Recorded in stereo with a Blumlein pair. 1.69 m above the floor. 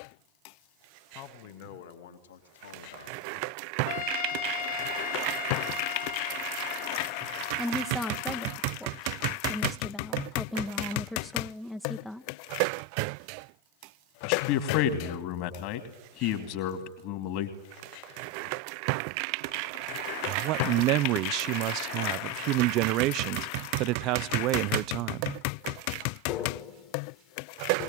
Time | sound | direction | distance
1.1 | a man speaking | 40° left | 2.5 m
3.9 | a trumpet | 50° left | 2.5 m
7.6 | a woman speaking | 10° left | 0.9 m
14.2 | a man speaking | 45° left | 2.5 m
20.3 | a man speaking | 40° right | 0.5 m
26.3 | tapping | 40° left | 1.9 m